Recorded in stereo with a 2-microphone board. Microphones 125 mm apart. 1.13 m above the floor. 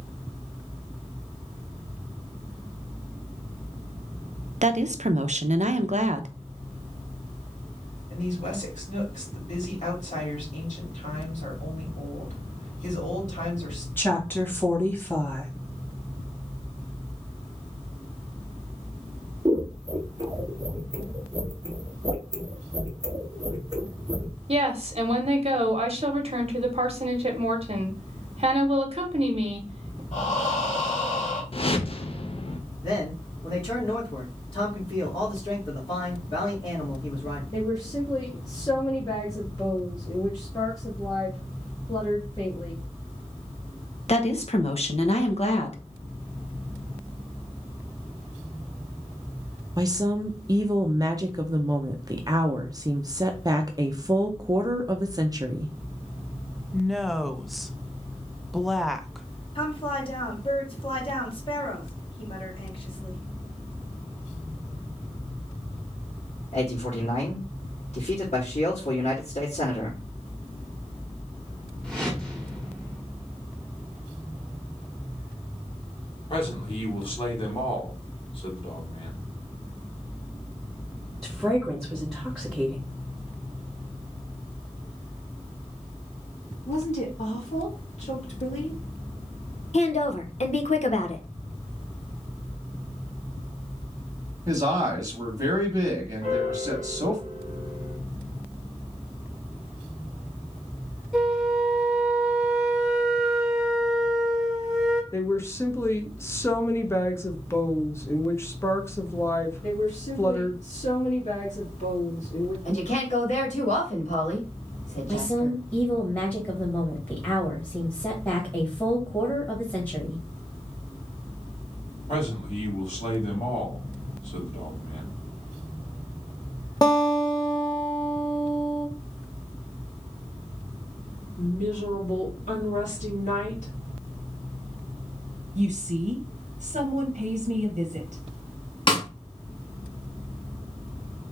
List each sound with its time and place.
4.6 s a woman speaking: 70° right (ahead or behind), 0.6 m
8.1 s a woman speaking: 75° left (ahead or behind), 2.5 m
14.0 s a woman speaking: 15° left (ahead or behind), 1.4 m
19.4 s scissors: 30° right (ahead or behind), 0.8 m
24.5 s a woman speaking: 55° right (ahead or behind), 1.1 m
30.1 s breathing: 70° left (ahead or behind), 3 m
31.5 s a whoosh: 50° left (ahead or behind), 0.6 m
32.8 s a man speaking: 45° left (ahead or behind), 1.8 m
37.5 s a woman speaking: 25° left (ahead or behind), 1.1 m
44.1 s a woman speaking: 55° left (ahead or behind), 0.9 m
49.8 s a woman speaking: 30° right (ahead or behind), 0.5 m
56.7 s a woman speaking: centre (ahead or behind), 0.6 m
59.5 s a woman speaking: 45° left (ahead or behind), 1.4 m
66.5 s a man speaking: 75° left (ahead or behind), 2 m
71.8 s a whoosh: 5° left (ahead or behind), 1.2 m
76.3 s a man speaking: 45° left (ahead or behind), 1.7 m
81.2 s a woman speaking: centre (ahead or behind), 1.5 m
86.7 s a woman speaking: 65° left (ahead or behind), 2 m
89.7 s a woman speaking: 65° left (ahead or behind), 0.8 m
94.5 s a man speaking: 30° right (ahead or behind), 1.1 m
96.2 s a piano: 65° left (ahead or behind), 2.5 m
101.1 s a flute: centre (ahead or behind), 1.1 m
105.1 s a woman speaking: 20° left (ahead or behind), 0.8 m
109.6 s a woman speaking: 70° left (ahead or behind), 1.8 m
112.7 s a woman speaking: 65° left (ahead or behind), 2 m
115.1 s a woman speaking: 25° left (ahead or behind), 1.5 m
122.1 s a man speaking: 65° left (ahead or behind), 2.5 m
126.8 s a guitar: 35° left (ahead or behind), 1.2 m
131.4 s a woman speaking: 75° left (ahead or behind), 1.9 m
135.6 s a woman speaking: 70° right (ahead or behind), 0.8 m
138.9 s a snare drum: 40° left (ahead or behind), 1.2 m